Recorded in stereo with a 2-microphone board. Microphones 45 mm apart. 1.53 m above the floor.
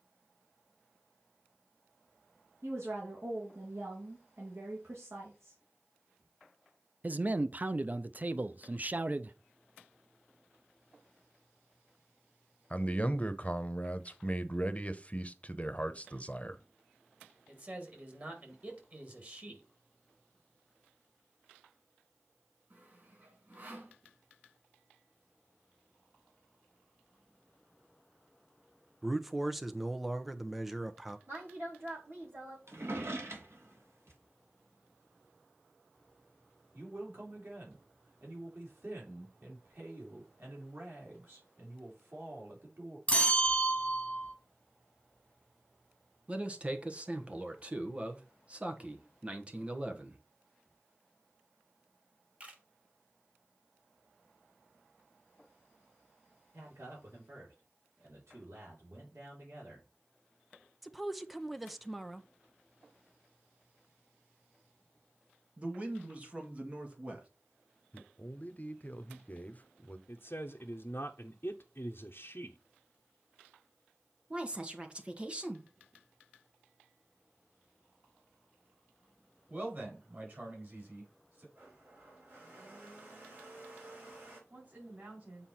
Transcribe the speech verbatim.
He was rather old and young and very precise. His men pounded on the tables and shouted. And the younger comrades made ready a feast to their heart's desire. It says it is not an it, it is a she. Brute force is no longer the measure of how... Mind you don't drop leaves all over. You will come again, and you will be thin and pale and in rags, and you will fall at the door. Let us take a sample or two of Saki, nineteen eleven. Dad caught up with him first, and the two lads went down together. Suppose you come with us tomorrow. The wind was from the northwest. The only detail he gave was... It says it is not an it, it is a she. Why such rectification? Well then, my charming Zizi. So once in the mountain,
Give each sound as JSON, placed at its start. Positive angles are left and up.
{"t": 2.6, "sound": "a woman speaking", "side_deg": -80, "distance_m": 2.5}
{"t": 7.0, "sound": "a man speaking", "side_deg": -35, "distance_m": 0.5}
{"t": 12.7, "sound": "a man speaking", "side_deg": 35, "distance_m": 0.8}
{"t": 17.5, "sound": "a man speaking", "side_deg": -35, "distance_m": 2.5}
{"t": 22.7, "sound": "sawing", "side_deg": -40, "distance_m": 5.0}
{"t": 29.0, "sound": "a man speaking", "side_deg": -5, "distance_m": 0.8}
{"t": 31.3, "sound": "a woman speaking", "side_deg": -60, "distance_m": 2.5}
{"t": 32.7, "sound": "a drawer", "side_deg": -60, "distance_m": 1.5}
{"t": 36.7, "sound": "a man speaking", "side_deg": -55, "distance_m": 3.0}
{"t": 43.1, "sound": "a bell", "side_deg": 30, "distance_m": 1.2}
{"t": 46.3, "sound": "a man speaking", "side_deg": -30, "distance_m": 1.3}
{"t": 52.4, "sound": "a camera shutter", "side_deg": -25, "distance_m": 1.3}
{"t": 56.5, "sound": "a man speaking", "side_deg": -85, "distance_m": 3.5}
{"t": 60.8, "sound": "a woman speaking", "side_deg": 0, "distance_m": 0.6}
{"t": 65.6, "sound": "a man speaking", "side_deg": -30, "distance_m": 2.0}
{"t": 67.9, "sound": "a man speaking", "side_deg": 35, "distance_m": 0.7}
{"t": 70.1, "sound": "a man speaking", "side_deg": 60, "distance_m": 0.7}
{"t": 74.3, "sound": "a woman speaking", "side_deg": -25, "distance_m": 1.4}
{"t": 79.5, "sound": "a man speaking", "side_deg": -45, "distance_m": 4.0}
{"t": 81.5, "sound": "a blender", "side_deg": -55, "distance_m": 5.0}
{"t": 84.5, "sound": "a woman speaking", "side_deg": -40, "distance_m": 4.0}